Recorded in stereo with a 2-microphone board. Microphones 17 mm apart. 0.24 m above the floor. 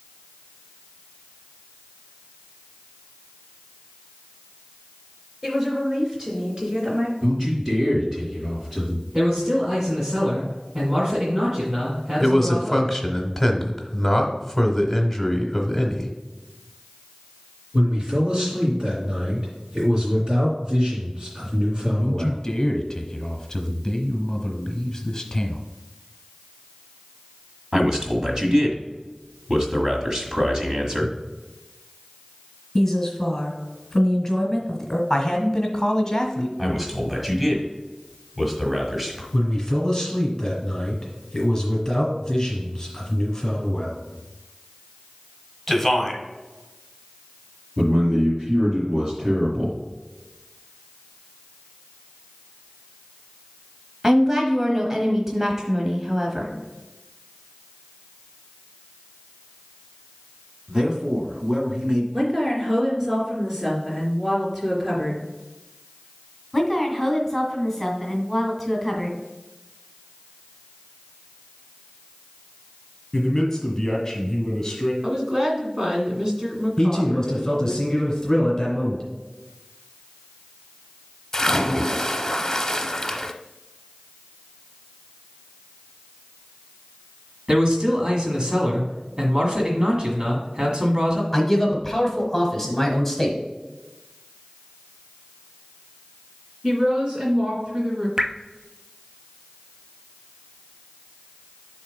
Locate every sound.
5.4 s a woman speaking: 25° right (ahead or behind), 3.5 m; by 7.1 s 45° right (ahead or behind), 3 m
7.2 s a man speaking: 15° right (ahead or behind), 3 m
9.1 s a man speaking: 25° right (ahead or behind), 2 m
12.2 s a man speaking: centre (ahead or behind), 1.0 m
17.7 s a man speaking: 40° right (ahead or behind), 3.5 m
22.0 s a man speaking: 30° left (ahead or behind), 1.0 m
27.7 s a man speaking: 35° right (ahead or behind), 1.4 m
32.8 s a woman speaking: 10° left (ahead or behind), 1.5 m
35.1 s a man speaking: 15° left (ahead or behind), 1.1 m
36.6 s a man speaking: 10° right (ahead or behind), 1.7 m
39.3 s a man speaking: 20° left (ahead or behind), 2.0 m
45.7 s a man speaking: 10° left (ahead or behind), 1.4 m
47.8 s a man speaking: 45° right (ahead or behind), 3 m
54.0 s a woman speaking: 20° right (ahead or behind), 1.0 m
60.7 s a man speaking: 40° right (ahead or behind), 1.6 m
62.1 s a woman speaking: 15° right (ahead or behind), 3 m
66.5 s a woman speaking: 5° right (ahead or behind), 2 m
73.1 s a man speaking: 25° left (ahead or behind), 1.6 m
75.0 s a woman speaking: 35° right (ahead or behind), 2 m
76.8 s a man speaking: 25° left (ahead or behind), 1.7 m
81.3 s a splash: 20° left (ahead or behind), 0.6 m
87.5 s a man speaking: 40° right (ahead or behind), 1.7 m
91.3 s a man speaking: 15° left (ahead or behind), 1.1 m
96.6 s a woman speaking: 40° right (ahead or behind), 3 m
98.2 s dripping: 30° right (ahead or behind), 0.7 m